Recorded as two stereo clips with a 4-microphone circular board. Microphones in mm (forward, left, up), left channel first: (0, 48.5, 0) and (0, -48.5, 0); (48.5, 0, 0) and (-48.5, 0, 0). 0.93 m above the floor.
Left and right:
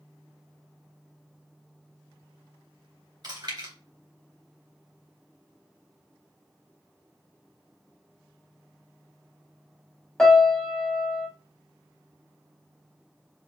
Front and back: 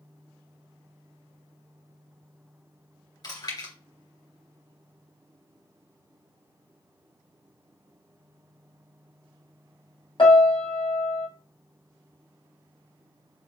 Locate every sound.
3.2 s chewing: 45° right, 3 m
10.2 s a piano: 10° left, 1.3 m